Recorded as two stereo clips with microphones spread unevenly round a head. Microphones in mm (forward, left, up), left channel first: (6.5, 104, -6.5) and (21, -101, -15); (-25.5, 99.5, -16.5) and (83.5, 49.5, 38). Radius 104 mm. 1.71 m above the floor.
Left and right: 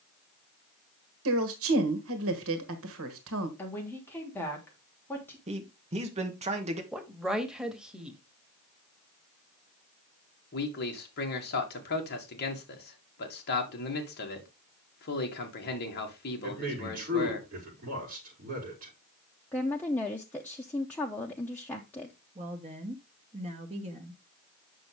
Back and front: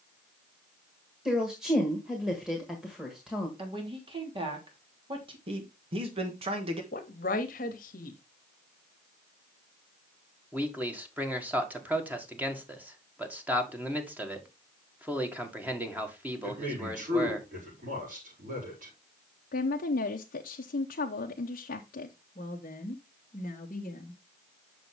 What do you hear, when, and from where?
1.2 s a woman speaking: 100° right, 1.5 m
3.6 s a woman speaking: 15° left, 3 m
5.5 s a man speaking: 30° right, 1.4 m
6.9 s a woman speaking: 175° right, 1.2 m
10.5 s a man speaking: 55° left, 2 m
16.4 s a man speaking: 35° right, 4.5 m
19.5 s a woman speaking: 175° left, 0.7 m
22.4 s a woman speaking: 145° right, 1.0 m